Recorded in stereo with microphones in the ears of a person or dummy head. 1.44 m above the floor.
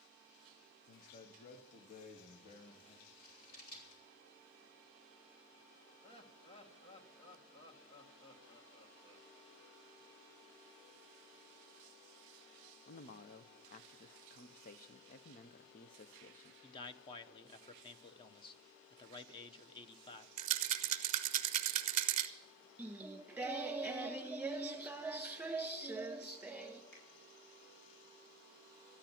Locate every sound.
0.9 s a man speaking: 50° left (ahead or behind), 1.0 m; by 3.0 s 55° left (ahead or behind), 2 m
3.1 s scissors: 75° left (ahead or behind), 5.5 m
6.0 s laughter: 35° left (ahead or behind), 2.5 m
12.9 s a man speaking: 40° left (ahead or behind), 0.8 m
16.6 s a man speaking: 30° left (ahead or behind), 1.0 m
20.4 s a rattle: 40° right (ahead or behind), 0.8 m
22.8 s singing: centre (ahead or behind), 1.8 m
26.9 s a finger snap: 70° left (ahead or behind), 7 m